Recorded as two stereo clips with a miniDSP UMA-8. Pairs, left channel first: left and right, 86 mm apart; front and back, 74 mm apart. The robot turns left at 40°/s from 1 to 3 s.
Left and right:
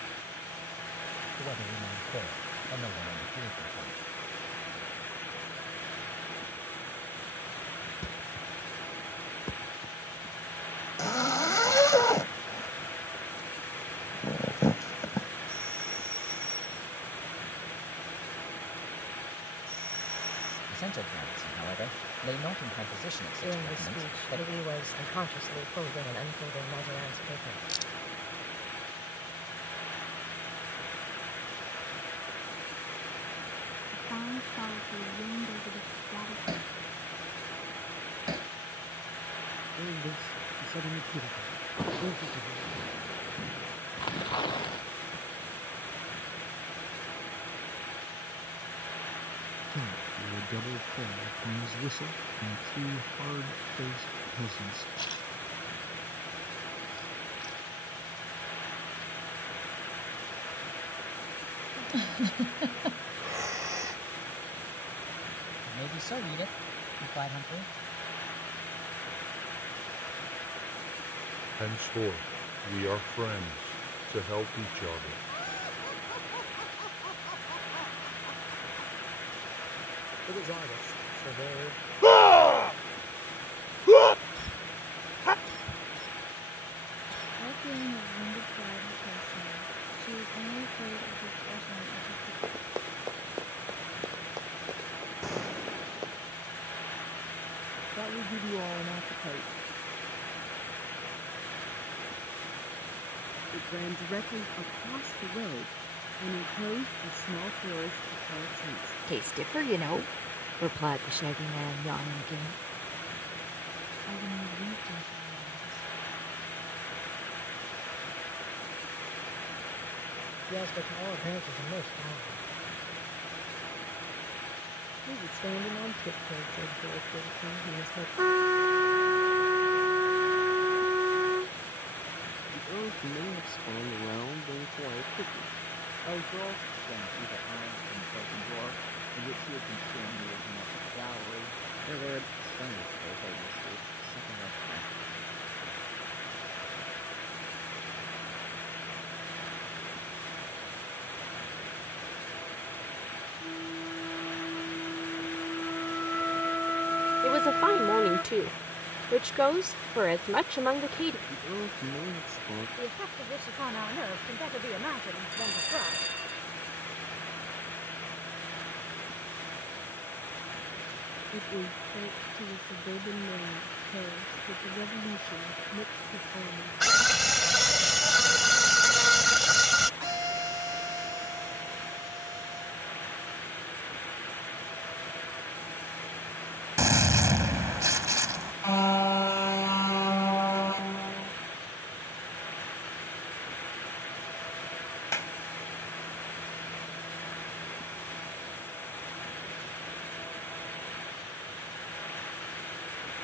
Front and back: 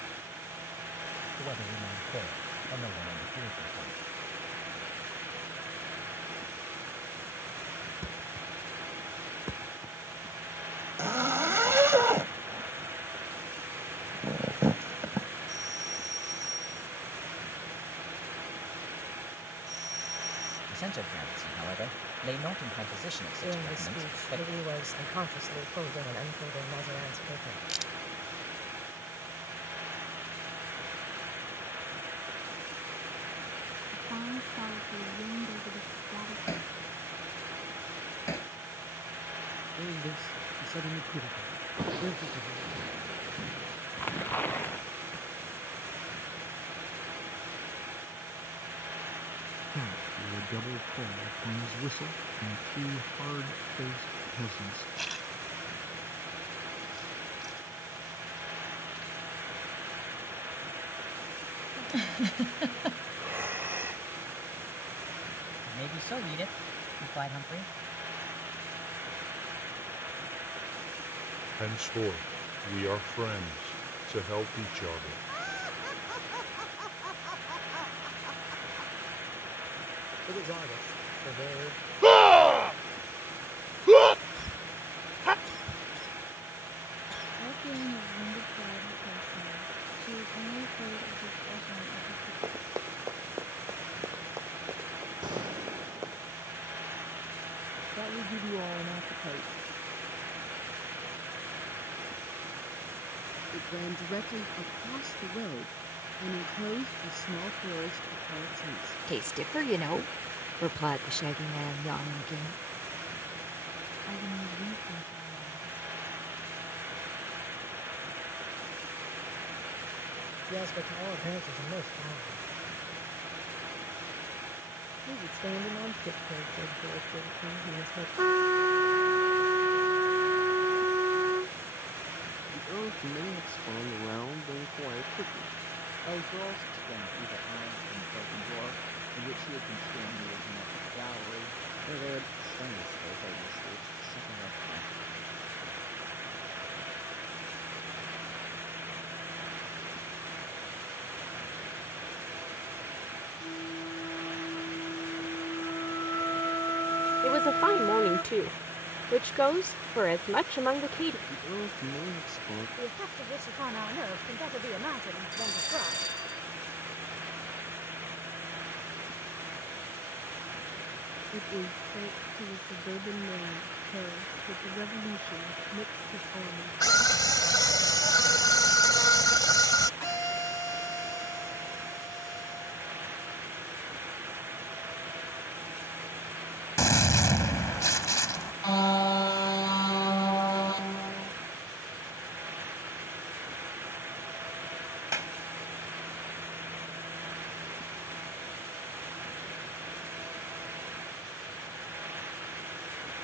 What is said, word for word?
这外头是蛮快，看到我们的电视上。The centre gravity, however, lay not in composition of such During this speech, Louis was unconsciously folding and unfolding Mazarin's paper. Profound solitude reigned over the ecstatic. Saying this, he suddenly quitted him, barefooted himself. Count blew a double call upon his whistle, and three hard-faced peasants It may be so, Edith, replied Humphrey. Henceforth, we are friends, to help each other. It was August, so there... All feeling of wounded pride had passed now. He was only afraid of the expression of his That will give you all an appetite. It ran directly across the road and enclosed a small forest of tall trees. Tastes differ, you know, replied the Shaggy Man, yawning again. Agony leaped into my eyes. Yes, but to all appearances a most gallant one. He's a-standing on tiptoe, said George Gillicuddy in his hook. The earth may have spun round and quiet quickly. Oh, girls, exclaimed Eva Allen from the open door, in which she had been standing looking up at the gallery, where Lord Stanislas had escaped second lieutenant. It was a fine morning, too, which goes for as much among the Cady. The earth may have spun. The effect of this upon our nerves can better be imagined than described. It is thanks to the suburban man of Paris that the revolution mixed its arms.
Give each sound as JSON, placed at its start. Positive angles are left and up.
{"t": 1.4, "sound": "a man speaking", "azimuth_deg": 75}
{"t": 8.0, "sound": "a thud", "azimuth_deg": 130}
{"t": 11.0, "sound": "a zipper", "azimuth_deg": 130}
{"t": 15.5, "sound": "a doorbell", "azimuth_deg": -150}
{"t": 20.7, "sound": "a man speaking", "azimuth_deg": 90}
{"t": 23.4, "sound": "a woman speaking", "azimuth_deg": 155}
{"t": 27.7, "sound": "a crack", "azimuth_deg": 100}
{"t": 33.9, "sound": "a woman speaking", "azimuth_deg": 160}
{"t": 36.5, "sound": "hammering", "azimuth_deg": -50}
{"t": 39.8, "sound": "a man speaking", "azimuth_deg": -90}
{"t": 41.8, "sound": "crushing", "azimuth_deg": 175}
{"t": 44.0, "sound": "tearing paper", "azimuth_deg": 60}
{"t": 49.7, "sound": "a man speaking", "azimuth_deg": -70}
{"t": 55.0, "sound": "a splash", "azimuth_deg": 90}
{"t": 61.8, "sound": "a giggle", "azimuth_deg": -95}
{"t": 63.2, "sound": "breathing", "azimuth_deg": -130}
{"t": 65.7, "sound": "a man speaking", "azimuth_deg": 65}
{"t": 71.6, "sound": "a man speaking", "azimuth_deg": -110}
{"t": 75.3, "sound": "laughter", "azimuth_deg": 85}
{"t": 80.3, "sound": "a man speaking", "azimuth_deg": 60}
{"t": 82.0, "sound": "a scream", "azimuth_deg": 105}
{"t": 84.3, "sound": "a cough", "azimuth_deg": 95}
{"t": 87.4, "sound": "a woman speaking", "azimuth_deg": 10}
{"t": 92.4, "sound": "running footsteps", "azimuth_deg": -145}
{"t": 95.2, "sound": "a gunshot", "azimuth_deg": 180}
{"t": 98.0, "sound": "a woman speaking", "azimuth_deg": -165}
{"t": 103.5, "sound": "a woman speaking", "azimuth_deg": 25}
{"t": 109.1, "sound": "a woman speaking", "azimuth_deg": -55}
{"t": 114.1, "sound": "a woman speaking", "azimuth_deg": -60}
{"t": 120.5, "sound": "a man speaking", "azimuth_deg": 150}
{"t": 125.1, "sound": "a woman speaking", "azimuth_deg": 135}
{"t": 128.2, "sound": "a trumpet", "azimuth_deg": -140}
{"t": 132.5, "sound": "a man speaking", "azimuth_deg": 70}
{"t": 136.1, "sound": "a woman speaking", "azimuth_deg": 30}
{"t": 141.9, "sound": "a man speaking", "azimuth_deg": -165}
{"t": 153.4, "sound": "a flute", "azimuth_deg": 15}
{"t": 157.2, "sound": "a woman speaking", "azimuth_deg": -35}
{"t": 161.3, "sound": "a man speaking", "azimuth_deg": -30}
{"t": 162.8, "sound": "a woman speaking", "azimuth_deg": -150}
{"t": 165.3, "sound": "a bell", "azimuth_deg": -20}
{"t": 171.3, "sound": "a woman speaking", "azimuth_deg": 70}
{"t": 176.8, "sound": "a scream", "azimuth_deg": -5}
{"t": 180.0, "sound": "a violin", "azimuth_deg": -50}
{"t": 186.8, "sound": "a gunshot", "azimuth_deg": -40}
{"t": 188.6, "sound": "a car horn", "azimuth_deg": 35}
{"t": 195.1, "sound": "a clap", "azimuth_deg": 140}